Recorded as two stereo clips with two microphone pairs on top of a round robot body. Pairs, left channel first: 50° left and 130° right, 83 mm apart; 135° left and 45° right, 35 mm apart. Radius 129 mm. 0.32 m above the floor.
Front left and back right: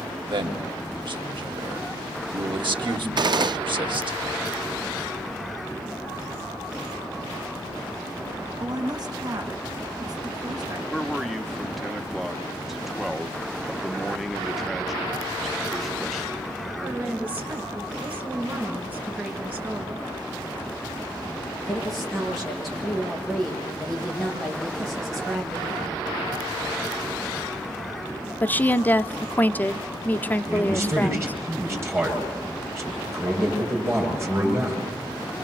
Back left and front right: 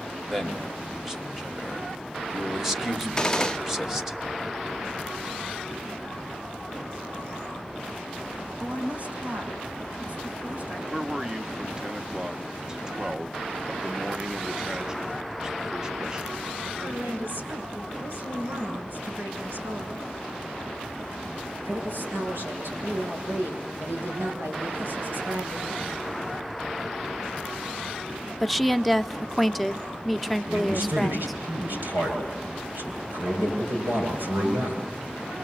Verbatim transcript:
Then, said Javert, you will excuse me if I persist. Oh, I must have it. Where were you from ten o'clock to twelve of the morning of the tragedy? Was the first question. I read a script with glistening lines to break his hold. It was astonishing to pretty well agree that he did not like the epistle subscribed to him. But she and Death, acquainted, meet tranquilly as friends. He was tired, so he curled up with the bottle for a nap.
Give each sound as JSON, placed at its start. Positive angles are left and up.
{"t": 0.3, "sound": "a man speaking", "azimuth_deg": -120, "distance_m": 2.5}
{"t": 3.2, "sound": "a gunshot", "azimuth_deg": -155, "distance_m": 0.7}
{"t": 8.6, "sound": "a woman speaking", "azimuth_deg": -90, "distance_m": 3.5}
{"t": 10.9, "sound": "a man speaking", "azimuth_deg": -30, "distance_m": 1.1}
{"t": 16.8, "sound": "a woman speaking", "azimuth_deg": -60, "distance_m": 7.5}
{"t": 21.7, "sound": "a woman speaking", "azimuth_deg": -35, "distance_m": 7.5}
{"t": 28.4, "sound": "a woman speaking", "azimuth_deg": 45, "distance_m": 0.9}
{"t": 30.4, "sound": "a man speaking", "azimuth_deg": -70, "distance_m": 9.0}